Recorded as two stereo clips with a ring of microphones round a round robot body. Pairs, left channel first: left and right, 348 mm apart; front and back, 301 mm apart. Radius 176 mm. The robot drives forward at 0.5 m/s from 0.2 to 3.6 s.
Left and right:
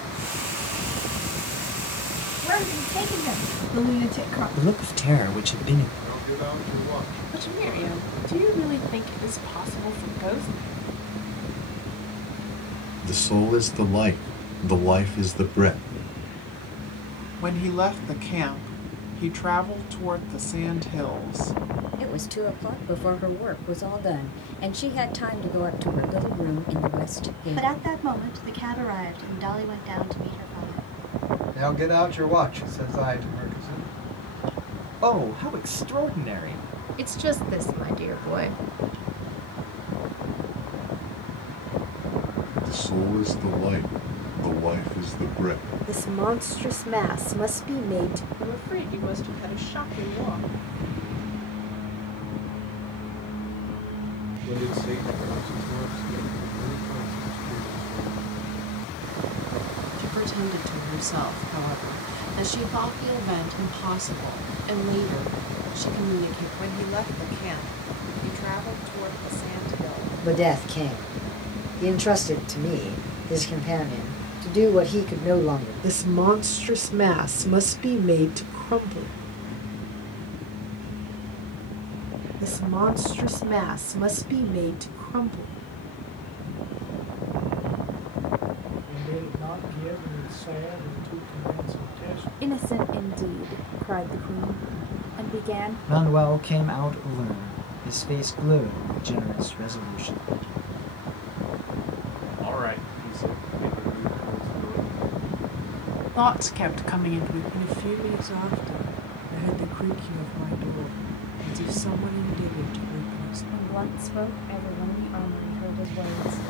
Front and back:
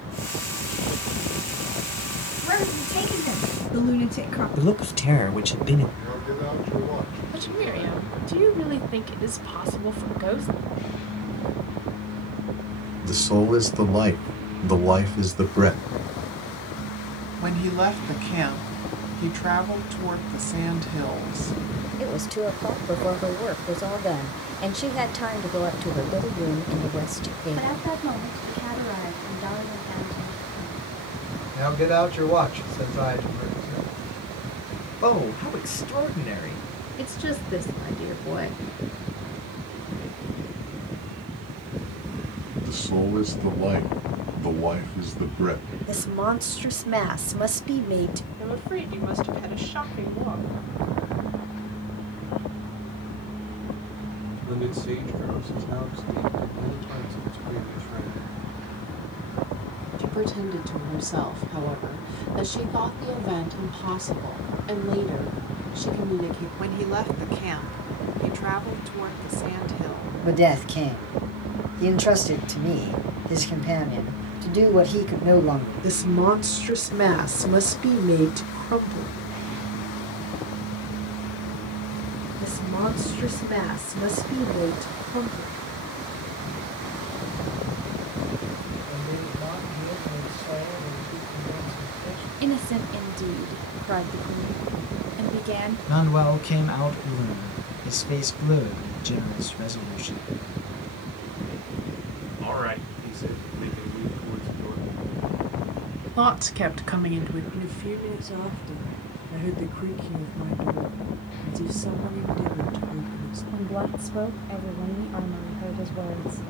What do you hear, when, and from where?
2.4 s a woman speaking: 15° left, 1.4 m; by 4.5 s 25° left, 1.0 m
4.6 s a man speaking: 40° left, 0.5 m
6.0 s a man speaking: 120° right, 1.9 m
7.3 s a woman speaking: 135° left, 0.9 m
13.0 s a man speaking: 120° left, 0.8 m
17.4 s a woman speaking: 135° left, 1.2 m
22.0 s a woman speaking: 90° left, 0.5 m
27.6 s a woman speaking: 105° right, 1.0 m
31.5 s a man speaking: 135° right, 2.0 m
35.0 s a man speaking: 35° right, 0.6 m
37.0 s a woman speaking: 95° right, 0.8 m
42.6 s a man speaking: 140° left, 1.1 m
45.9 s a woman speaking: 170° right, 0.7 m
48.4 s a woman speaking: 170° left, 1.3 m
54.5 s a man speaking: 160° right, 1.6 m
60.0 s a woman speaking: 115° right, 0.7 m
66.6 s a woman speaking: 155° left, 0.7 m
70.2 s a man speaking: straight behind, 1.0 m
75.8 s a woman speaking: 145° right, 0.6 m
82.4 s a woman speaking: 115° right, 1.4 m
88.9 s a man speaking: straight behind, 2 m
92.4 s a woman speaking: 170° right, 0.5 m
95.9 s a man speaking: 5° left, 0.6 m
102.4 s a man speaking: 170° left, 1.2 m
106.2 s a woman speaking: 130° left, 0.8 m
107.5 s a woman speaking: 125° right, 0.6 m
113.5 s a woman speaking: 105° left, 0.5 m